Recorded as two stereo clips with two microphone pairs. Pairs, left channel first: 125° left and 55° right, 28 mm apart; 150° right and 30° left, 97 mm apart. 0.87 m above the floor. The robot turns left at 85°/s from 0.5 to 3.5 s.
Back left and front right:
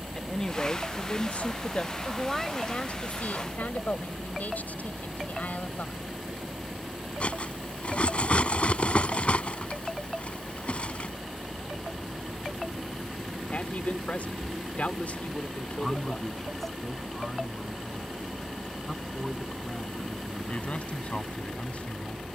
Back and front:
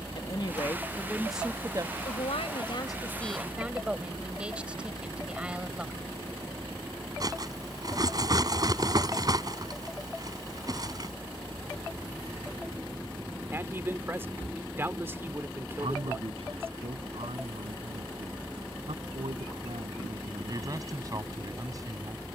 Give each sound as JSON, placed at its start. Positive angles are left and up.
{"t": 0.1, "sound": "a woman speaking", "azimuth_deg": -175}
{"t": 2.0, "sound": "a woman speaking", "azimuth_deg": -125}
{"t": 7.2, "sound": "cutlery clinking", "azimuth_deg": 80}
{"t": 13.5, "sound": "a man speaking", "azimuth_deg": 95}
{"t": 15.8, "sound": "a man speaking", "azimuth_deg": 40}
{"t": 20.5, "sound": "a man speaking", "azimuth_deg": 85}